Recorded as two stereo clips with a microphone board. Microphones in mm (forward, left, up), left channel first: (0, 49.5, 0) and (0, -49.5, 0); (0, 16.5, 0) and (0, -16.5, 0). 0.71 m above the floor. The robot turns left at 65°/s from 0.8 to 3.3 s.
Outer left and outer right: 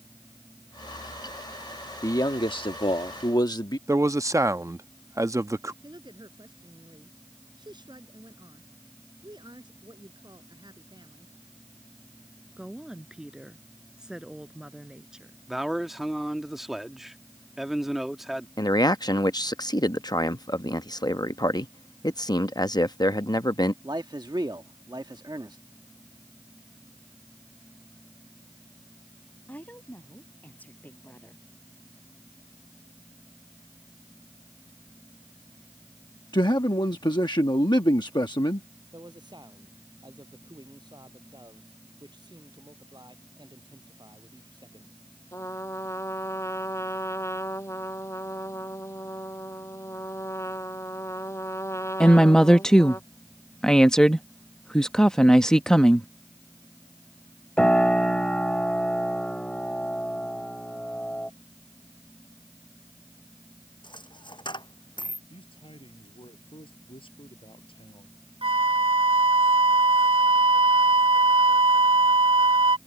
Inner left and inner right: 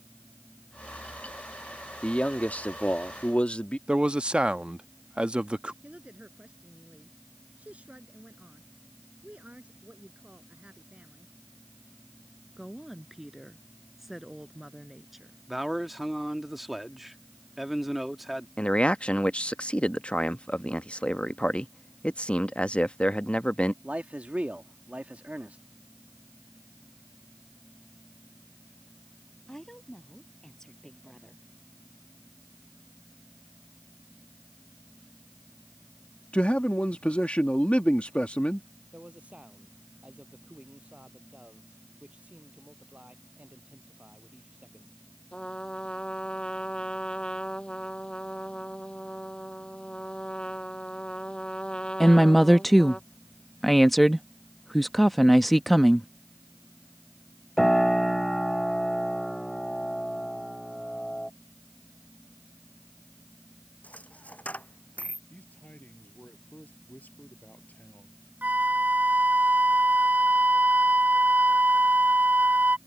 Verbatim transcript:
The youngest of all, who was the be- There was a sound, as of the... He looked at her questioningly. She shrugged and went on. We aren't what you'd call a happy family. Go on, Peter, said Old Mother Nature. Bowers hung on to the sledge. Evans and Oates had... In the reaction which succeeded the triumph of the anti-slavery party, it seemed as if there had never been... Life is real. Life is earnest. I don't know, answered Big Brother. To have in one's possession a living specimen... There was a sound, as of the cooing sob of doves, which seemed to multiply and intensify with each second. And my mother, too, I answered, whose coffin I see coming. These tidings were at first whispered about town.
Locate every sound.
2.0 s a man speaking: 140° left; by 3.8 s 55° left
3.9 s a man speaking: 30° right (ahead or behind)
5.8 s a woman speaking: 45° right (ahead or behind)
12.6 s a woman speaking: 5° right (ahead or behind)
15.5 s a man speaking: 5° right (ahead or behind)
18.6 s a man speaking: 40° left (ahead or behind)
23.8 s a man speaking: 45° right (ahead or behind)
29.5 s a woman speaking: 15° left (ahead or behind)
36.3 s a man speaking: 45° left (ahead or behind)
38.9 s a man speaking: 45° right (ahead or behind)
45.3 s a trumpet: 30° left (ahead or behind)
52.0 s a woman speaking: 5° left (ahead or behind)
57.6 s a piano: 10° left (ahead or behind)
63.8 s a dropped coin: 50° left (ahead or behind)
65.3 s a man speaking: 60° left (ahead or behind)
68.4 s a flute: 65° right (ahead or behind)